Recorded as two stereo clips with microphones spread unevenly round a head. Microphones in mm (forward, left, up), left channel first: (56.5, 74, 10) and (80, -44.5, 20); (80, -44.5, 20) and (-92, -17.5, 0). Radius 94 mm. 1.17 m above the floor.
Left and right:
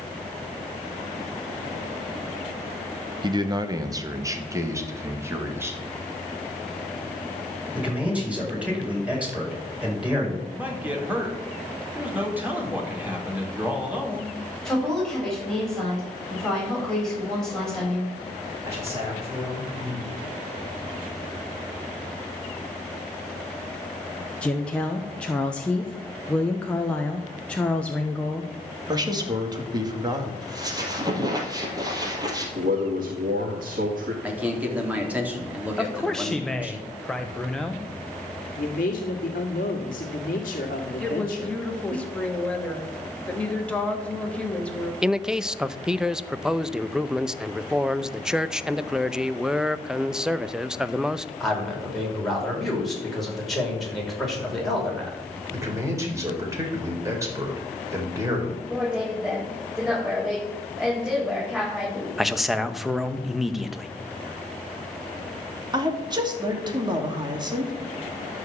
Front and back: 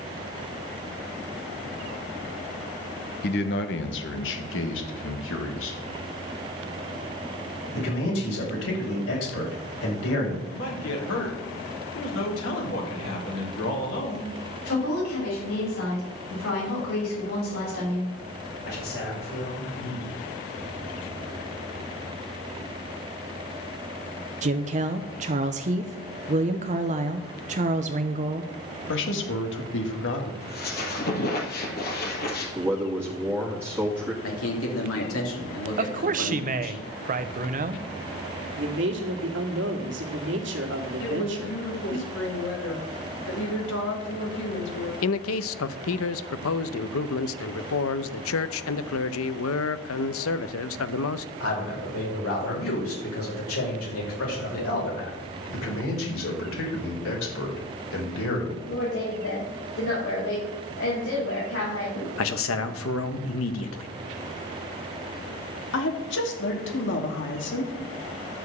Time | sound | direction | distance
3.2 | a man speaking | 30° right | 1.1 m
7.7 | a man speaking | straight ahead | 6 m
10.5 | a man speaking | 5° right | 4 m
14.7 | a woman speaking | 15° left | 6 m
18.6 | a man speaking | 15° right | 4 m
24.4 | a woman speaking | 175° left | 0.8 m
28.9 | a man speaking | 20° right | 2 m
30.4 | a squeak | 30° right | 2.5 m
32.5 | a man speaking | 110° right | 2 m
34.2 | a man speaking | straight ahead | 3.5 m
35.8 | a man speaking | 175° right | 0.8 m
38.6 | a man speaking | 140° left | 1.9 m
41.0 | a woman speaking | 20° left | 2.5 m
45.0 | a man speaking | 5° left | 0.7 m
51.4 | a man speaking | 10° left | 5.5 m
55.5 | a man speaking | 15° right | 4 m
58.6 | a woman speaking | straight ahead | 6.5 m
62.2 | a man speaking | 10° left | 1.3 m
65.7 | a woman speaking | 25° right | 2.5 m